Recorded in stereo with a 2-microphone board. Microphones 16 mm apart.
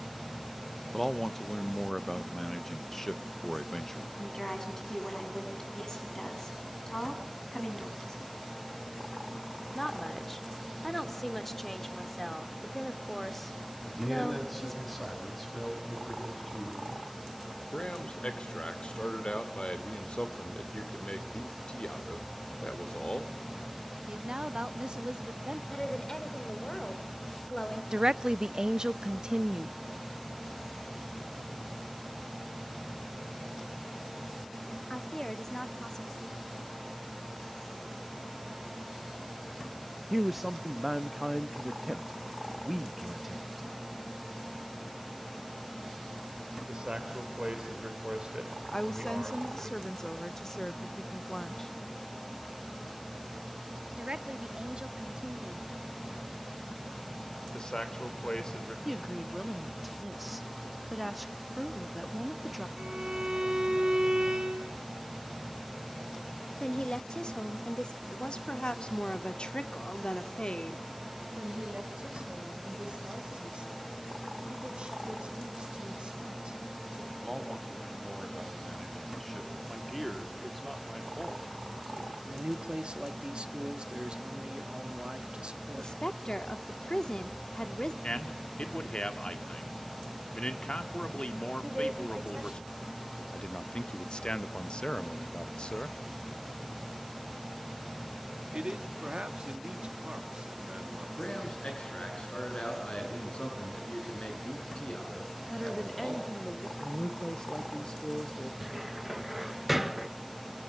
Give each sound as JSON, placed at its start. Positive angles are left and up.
{"t": 0.9, "sound": "a man speaking", "side_deg": 10, "distance_m": 0.9}
{"t": 4.2, "sound": "a woman speaking", "side_deg": 30, "distance_m": 8.0}
{"t": 9.8, "sound": "a woman speaking", "side_deg": 15, "distance_m": 2.0}
{"t": 13.8, "sound": "a man speaking", "side_deg": 10, "distance_m": 7.5}
{"t": 17.7, "sound": "a man speaking", "side_deg": 65, "distance_m": 3.0}
{"t": 24.1, "sound": "a woman speaking", "side_deg": -55, "distance_m": 0.6}
{"t": 25.7, "sound": "a woman speaking", "side_deg": 30, "distance_m": 4.0}
{"t": 27.9, "sound": "a woman speaking", "side_deg": -50, "distance_m": 0.6}
{"t": 34.9, "sound": "a woman speaking", "side_deg": 15, "distance_m": 0.6}
{"t": 40.1, "sound": "a man speaking", "side_deg": -5, "distance_m": 0.7}
{"t": 46.7, "sound": "a man speaking", "side_deg": -55, "distance_m": 3.5}
{"t": 48.7, "sound": "a woman speaking", "side_deg": 15, "distance_m": 0.6}
{"t": 54.0, "sound": "a woman speaking", "side_deg": -60, "distance_m": 1.9}
{"t": 57.5, "sound": "a man speaking", "side_deg": 45, "distance_m": 3.5}
{"t": 58.9, "sound": "a woman speaking", "side_deg": 0, "distance_m": 1.5}
{"t": 62.8, "sound": "a violin", "side_deg": -50, "distance_m": 3.5}
{"t": 66.6, "sound": "a woman speaking", "side_deg": 55, "distance_m": 1.2}
{"t": 68.1, "sound": "a woman speaking", "side_deg": 65, "distance_m": 2.5}
{"t": 71.3, "sound": "a woman speaking", "side_deg": -65, "distance_m": 5.0}
{"t": 77.2, "sound": "a man speaking", "side_deg": 10, "distance_m": 4.5}
{"t": 79.7, "sound": "a man speaking", "side_deg": 0, "distance_m": 2.5}
{"t": 82.2, "sound": "a man speaking", "side_deg": -75, "distance_m": 1.6}
{"t": 85.8, "sound": "a woman speaking", "side_deg": 50, "distance_m": 1.8}
{"t": 88.0, "sound": "a man speaking", "side_deg": 70, "distance_m": 1.8}
{"t": 91.6, "sound": "a woman speaking", "side_deg": -55, "distance_m": 3.0}
{"t": 93.3, "sound": "a man speaking", "side_deg": 55, "distance_m": 0.8}
{"t": 98.5, "sound": "a man speaking", "side_deg": -70, "distance_m": 2.0}
{"t": 101.2, "sound": "a man speaking", "side_deg": 75, "distance_m": 9.0}
{"t": 105.5, "sound": "a woman speaking", "side_deg": 10, "distance_m": 2.0}
{"t": 106.8, "sound": "a man speaking", "side_deg": 45, "distance_m": 1.3}
{"t": 108.6, "sound": "a cupboard door", "side_deg": -10, "distance_m": 1.0}